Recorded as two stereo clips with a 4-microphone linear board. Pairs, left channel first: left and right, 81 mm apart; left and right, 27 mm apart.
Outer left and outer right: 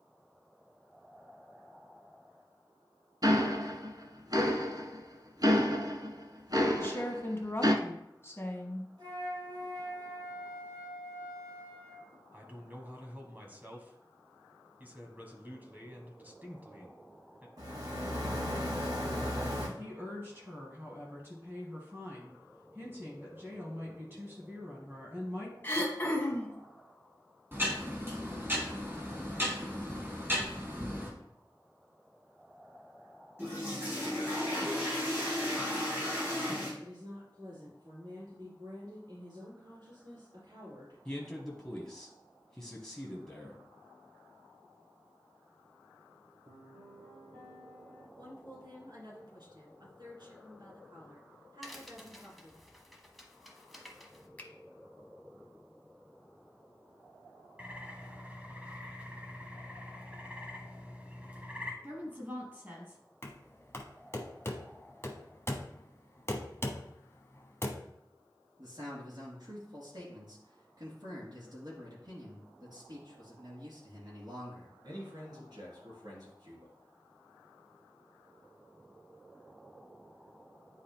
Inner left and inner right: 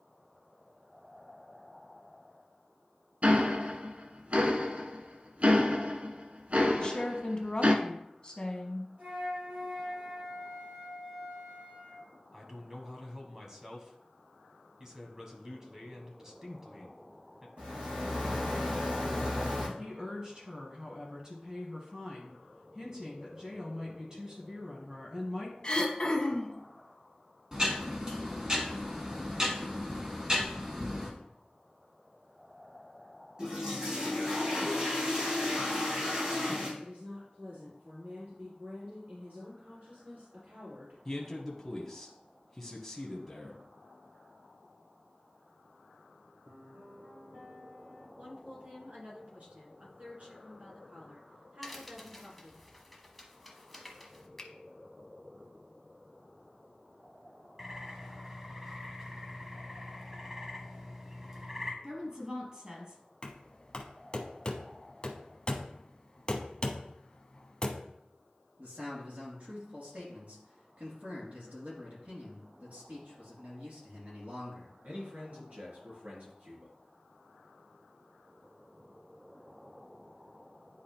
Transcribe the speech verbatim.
The sheriff interrupted, saying, "I don't know how to help myself," he said resolutely and distinctly. He urged her, however, to pay her fine, hinting that jail might be too severe on her and might... It is not pleasant for a man to be branded in his own consciousness a coward. He entered the police. He succeeded there. One pulled him, another pushed him, a third shook him by the collar. Half a dozen buckled. German Savant says, the sound of his own truthful statements confirmed his deliberate opinion that speech was of no use to him any longer. Many friends of Jeff's were friends of Cuba.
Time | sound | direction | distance
3.2 | ticking | 55° right (ahead or behind) | 0.8 m
6.8 | a woman speaking | 30° left (ahead or behind) | 1.3 m
9.0 | a flute | 75° right (ahead or behind) | 4 m
12.3 | a man speaking | 20° right (ahead or behind) | 1.1 m
17.6 | a rattle | 50° right (ahead or behind) | 2 m
19.8 | a woman speaking | 30° right (ahead or behind) | 1.5 m
25.6 | throat clearing | 25° left (ahead or behind) | 1.4 m
27.5 | ticking | 30° right (ahead or behind) | 1.7 m
33.4 | a toilet flushing | 35° right (ahead or behind) | 4 m
36.8 | a woman speaking | 70° right (ahead or behind) | 4 m
41.0 | a man speaking | 10° left (ahead or behind) | 1.0 m
46.5 | a piano | 80° right | 2.5 m
48.2 | a woman speaking | 60° right (ahead or behind) | 2.5 m
51.6 | a crack | centre (ahead or behind) | 1.0 m
54.4 | a finger snap | 20° left (ahead or behind) | 0.8 m
57.6 | a bird | 15° right (ahead or behind) | 1.1 m
61.8 | a woman speaking | 30° right (ahead or behind) | 3.5 m
63.2 | knocking | 30° left (ahead or behind) | 1.0 m
68.6 | a man speaking | 60° right (ahead or behind) | 3 m
74.8 | a man speaking | 60° right (ahead or behind) | 3 m